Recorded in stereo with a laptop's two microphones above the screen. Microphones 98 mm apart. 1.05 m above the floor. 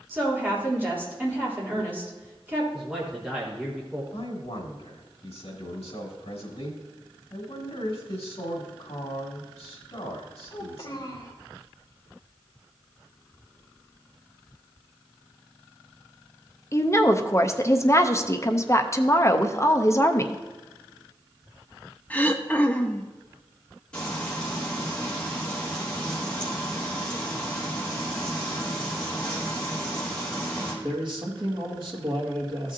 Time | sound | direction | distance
0.1 | a woman speaking | 20° right (ahead or behind) | 2.5 m
2.7 | a man speaking | 10° right (ahead or behind) | 1.3 m
4.1 | a man speaking | 75° left (ahead or behind) | 2.5 m
10.5 | a child speaking | 45° left (ahead or behind) | 2 m
16.7 | a woman speaking | 30° left (ahead or behind) | 0.5 m
22.1 | throat clearing | 15° left (ahead or behind) | 0.6 m
23.9 | frying | 10° left (ahead or behind) | 3 m
30.8 | a man speaking | 55° right (ahead or behind) | 1.9 m